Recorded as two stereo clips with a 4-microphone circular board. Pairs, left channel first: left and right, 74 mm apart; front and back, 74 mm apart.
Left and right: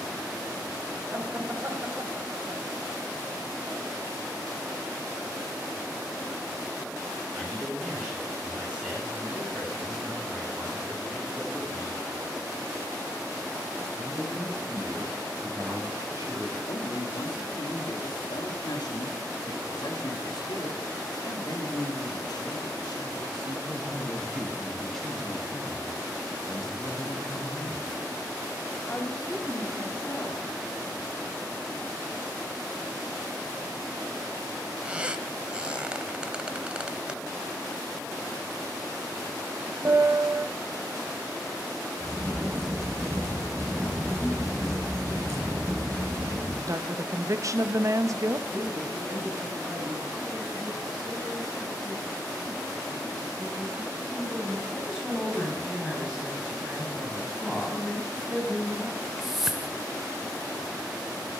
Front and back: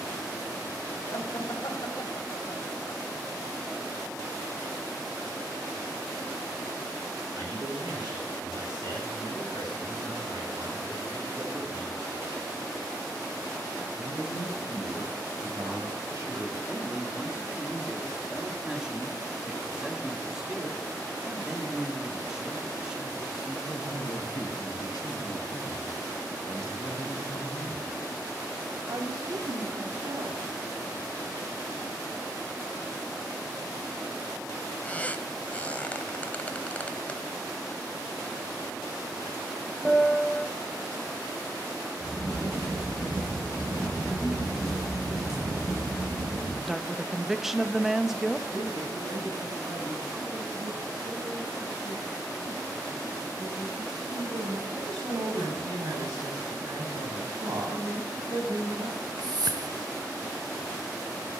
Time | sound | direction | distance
1.1 | laughter | 25° right | 4.5 m
7.3 | a man speaking | 165° right | 7.5 m
14.0 | a man speaking | 140° right | 3.5 m
16.7 | a man speaking | 100° left | 1.8 m
23.6 | a man speaking | 5° left | 1.6 m
28.9 | a woman speaking | 160° left | 1.6 m
34.8 | a squeak | 40° right | 0.7 m
39.9 | a piano | 80° right | 0.8 m
42.0 | a crack | 145° right | 5 m
46.7 | a woman speaking | 95° right | 0.7 m
48.5 | a woman speaking | 160° right | 7 m
54.7 | a man speaking | 175° left | 5 m
59.2 | a whoosh | 175° right | 1.0 m